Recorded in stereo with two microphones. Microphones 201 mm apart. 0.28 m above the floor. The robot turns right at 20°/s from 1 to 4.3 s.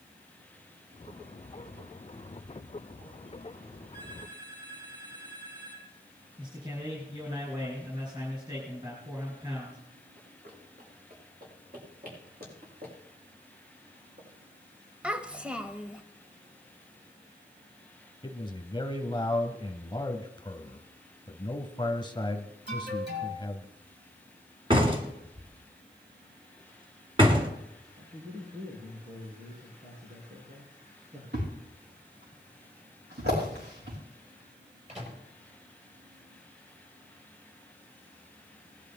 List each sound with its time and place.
3.9 s a phone ringing: 30° right (ahead or behind), 8.5 m; by 5.9 s 25° right (ahead or behind), 8.5 m
6.4 s a man speaking: 25° right (ahead or behind), 5 m
10.2 s running footsteps: 50° right (ahead or behind), 6 m; by 14.3 s 60° right (ahead or behind), 8 m
15.0 s a child speaking: 5° right (ahead or behind), 0.8 m
18.2 s a man speaking: 25° left (ahead or behind), 1.6 m
22.7 s an alarm: 70° right (ahead or behind), 6 m
24.7 s a door slam: 30° right (ahead or behind), 2.5 m
28.0 s a man speaking: 40° right (ahead or behind), 6.5 m
31.3 s a thud: 60° right (ahead or behind), 6.5 m
34.9 s a microwave: 35° right (ahead or behind), 6 m